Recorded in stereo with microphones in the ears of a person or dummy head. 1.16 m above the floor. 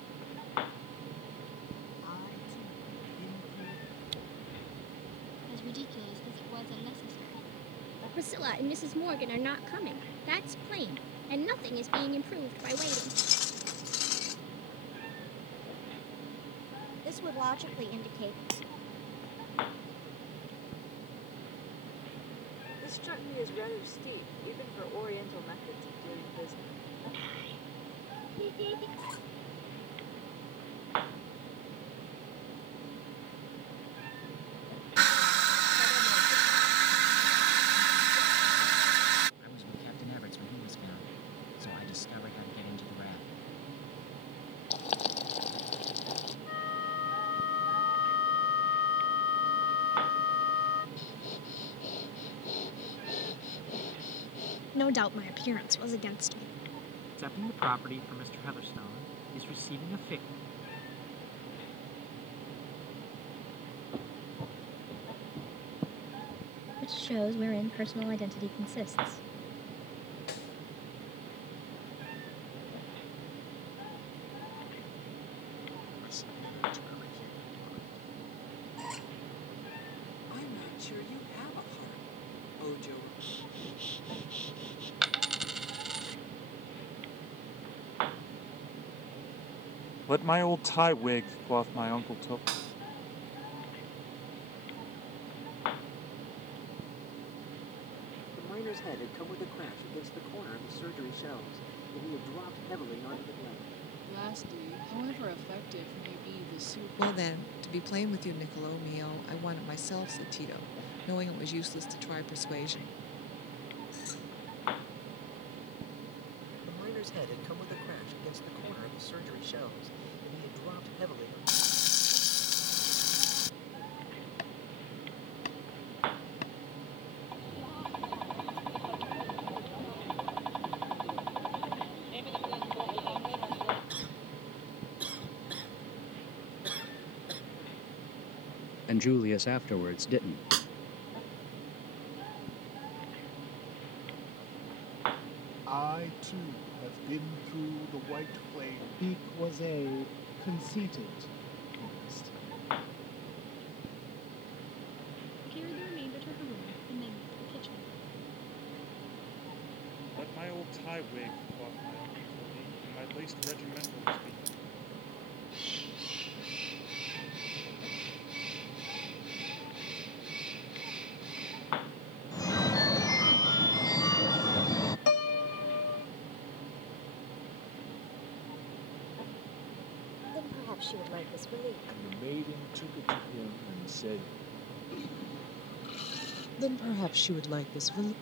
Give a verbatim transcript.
That's ridiculous. This was unnecessary. Priscilla and Missus Morgan are not coming. That's plain. And nothing is being improved by waiting. This would logically indicate... This struck me as rather steep, even for Oriental methods of doing business. No doubt my appearance was against me. Accepting the property from Mister Heatherstone is receiving a fee. Which shows wherein personal identity consists. I'm not sure you have a heart, Ojo. Let my old tie wig cloth my uncle took. The miner's head had come with a crash against the corner of the surgery shelves, and he had dropped heavily onto the blade. Lastly, however effective may be the suit... Well then, to be plain with you, Niccolo mio, I won it myself, said Tito, knowing it was useless to try persuasion. The miner's head had come with a crash against the corner of the surgery shelves, and he had dropped heavily on... And Julius afterwards didn't. I, too, have been through the white flame. He was a conceited artist. Carry the remainder to her room, and then the kitchen. Let my old tie wig cloth my uncle for me, and my laced regimental speak. She would like this relief. And the maiden took it to him and said, then perhaps she would like this relief.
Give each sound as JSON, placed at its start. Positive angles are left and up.
{"t": 2.0, "sound": "a man speaking", "side_deg": 45}
{"t": 3.9, "sound": "chewing", "side_deg": -50}
{"t": 5.5, "sound": "a woman speaking", "side_deg": -25}
{"t": 8.2, "sound": "a woman speaking", "side_deg": -45}
{"t": 12.6, "sound": "dishes clattering", "side_deg": 70}
{"t": 17.1, "sound": "a woman speaking", "side_deg": -50}
{"t": 18.5, "sound": "breaking glass", "side_deg": -35}
{"t": 22.8, "sound": "a woman speaking", "side_deg": 20}
{"t": 27.1, "sound": "a child speaking", "side_deg": -70}
{"t": 29.0, "sound": "a squeak", "side_deg": 15}
{"t": 35.0, "sound": "crushing", "side_deg": -65}
{"t": 39.4, "sound": "a man speaking", "side_deg": 75}
{"t": 44.7, "sound": "boiling", "side_deg": 40}
{"t": 46.5, "sound": "a flute", "side_deg": 70}
{"t": 51.0, "sound": "breathing", "side_deg": 50}
{"t": 54.7, "sound": "a woman speaking", "side_deg": 70}
{"t": 57.2, "sound": "a man speaking", "side_deg": -10}
{"t": 63.9, "sound": "footsteps", "side_deg": -15}
{"t": 66.8, "sound": "a woman speaking", "side_deg": 5}
{"t": 70.3, "sound": "a snare drum", "side_deg": 45}
{"t": 76.0, "sound": "a man speaking", "side_deg": 80}
{"t": 78.8, "sound": "a squeak", "side_deg": -5}
{"t": 80.3, "sound": "a woman speaking", "side_deg": 50}
{"t": 83.2, "sound": "breathing", "side_deg": 10}
{"t": 85.0, "sound": "a dropped coin", "side_deg": 5}
{"t": 90.1, "sound": "a man speaking", "side_deg": 20}
{"t": 92.5, "sound": "a snare drum", "side_deg": -70}
{"t": 98.3, "sound": "a man speaking", "side_deg": 10}
{"t": 104.1, "sound": "a woman speaking", "side_deg": -50}
{"t": 107.0, "sound": "a woman speaking", "side_deg": 60}
{"t": 113.9, "sound": "a squeak", "side_deg": 80}
{"t": 116.6, "sound": "a man speaking", "side_deg": -85}
{"t": 121.5, "sound": "frying", "side_deg": 80}
{"t": 124.4, "sound": "chopping", "side_deg": 50}
{"t": 127.3, "sound": "tapping", "side_deg": 0}
{"t": 133.9, "sound": "a cough", "side_deg": -5}
{"t": 138.9, "sound": "a man speaking", "side_deg": 55}
{"t": 140.5, "sound": "a snare drum", "side_deg": -80}
{"t": 145.7, "sound": "a man speaking", "side_deg": -25}
{"t": 149.0, "sound": "a man speaking", "side_deg": 35}
{"t": 155.4, "sound": "a woman speaking", "side_deg": 5}
{"t": 160.2, "sound": "a man speaking", "side_deg": -5}
{"t": 163.4, "sound": "a crack", "side_deg": -65}
{"t": 165.5, "sound": "a bird", "side_deg": -10}
{"t": 172.3, "sound": "a phone ringing", "side_deg": 10}
{"t": 175.1, "sound": "a piano", "side_deg": 75}
{"t": 180.3, "sound": "a woman speaking", "side_deg": -30}
{"t": 181.9, "sound": "a man speaking", "side_deg": -20}
{"t": 184.9, "sound": "a toilet flushing", "side_deg": 40}
{"t": 186.6, "sound": "a woman speaking", "side_deg": 25}